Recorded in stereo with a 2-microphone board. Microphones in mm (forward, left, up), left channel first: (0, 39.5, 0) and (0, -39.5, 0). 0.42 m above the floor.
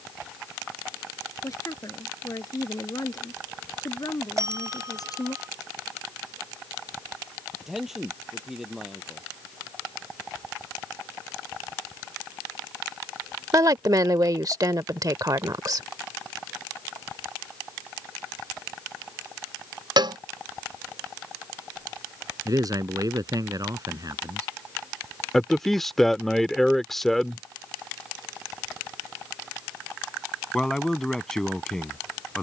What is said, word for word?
What capital, were it even in London, could rumble while it was tumult? Attention, repeated my uncle. I like the manly way you stand up and take hard knocks. It is, I believe, a thing that often happens. At the feast that night, Eric said, Well, I will direct you, O king.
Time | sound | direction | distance
1.4 | a woman speaking | 45° left (ahead or behind) | ?
4.4 | a bell | 40° right (ahead or behind) | ?
7.6 | a man speaking | 5° right (ahead or behind) | ?
13.5 | a woman speaking | 50° right (ahead or behind) | ?
20.0 | a cowbell | 70° right (ahead or behind) | ?
22.4 | a man speaking | 50° right (ahead or behind) | ?
25.3 | a man speaking | 5° left (ahead or behind) | ?
30.5 | a man speaking | 5° left (ahead or behind) | ?